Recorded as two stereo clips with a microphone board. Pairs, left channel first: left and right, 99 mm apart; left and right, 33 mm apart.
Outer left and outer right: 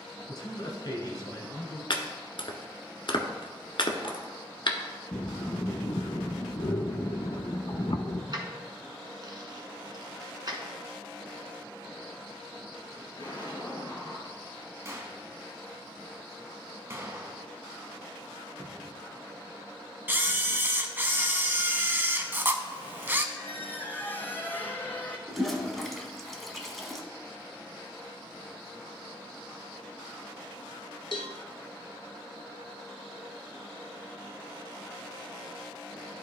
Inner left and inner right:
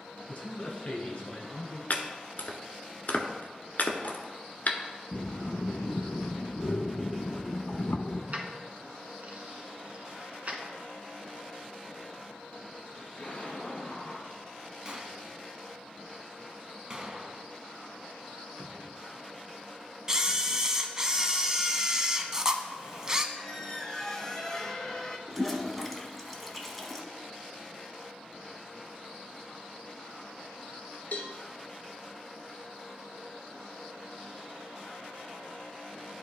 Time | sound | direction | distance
0.3 | a man speaking | 45° left (ahead or behind) | 1.4 m
1.9 | chopping | 55° left (ahead or behind) | 0.9 m
5.1 | breathing | 45° left (ahead or behind) | 0.6 m
8.3 | keys jangling | 45° right (ahead or behind) | 1.1 m
13.2 | an explosion | 50° left (ahead or behind) | 3 m
14.8 | a gunshot | 30° right (ahead or behind) | 1.0 m
18.6 | a cupboard door | 40° right (ahead or behind) | 1.9 m
20.1 | a camera shutter | 20° right (ahead or behind) | 0.6 m
23.4 | a squeak | 20° left (ahead or behind) | 0.7 m
25.3 | a toilet flushing | centre (ahead or behind) | 0.8 m
31.1 | a cowbell | 55° left (ahead or behind) | 1.1 m